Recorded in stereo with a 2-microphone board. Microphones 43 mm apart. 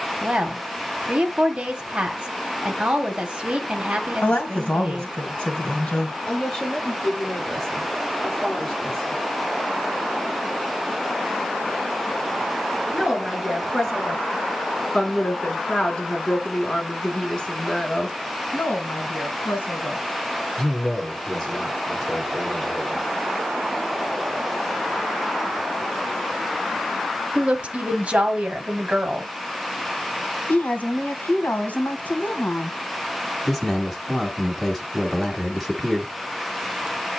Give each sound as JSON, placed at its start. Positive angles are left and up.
{"t": 0.2, "sound": "a woman speaking", "side_deg": -25, "distance_m": 1.0}
{"t": 4.2, "sound": "a woman speaking", "side_deg": 30, "distance_m": 1.8}
{"t": 6.3, "sound": "a woman speaking", "side_deg": 5, "distance_m": 5.0}
{"t": 12.9, "sound": "a woman speaking", "side_deg": -10, "distance_m": 3.0}
{"t": 14.9, "sound": "a woman speaking", "side_deg": 15, "distance_m": 3.0}
{"t": 18.5, "sound": "a woman speaking", "side_deg": 50, "distance_m": 2.5}
{"t": 20.6, "sound": "a man speaking", "side_deg": 5, "distance_m": 6.0}
{"t": 27.4, "sound": "a woman speaking", "side_deg": -30, "distance_m": 1.3}
{"t": 30.5, "sound": "a woman speaking", "side_deg": 45, "distance_m": 1.7}
{"t": 33.5, "sound": "a man speaking", "side_deg": 5, "distance_m": 1.4}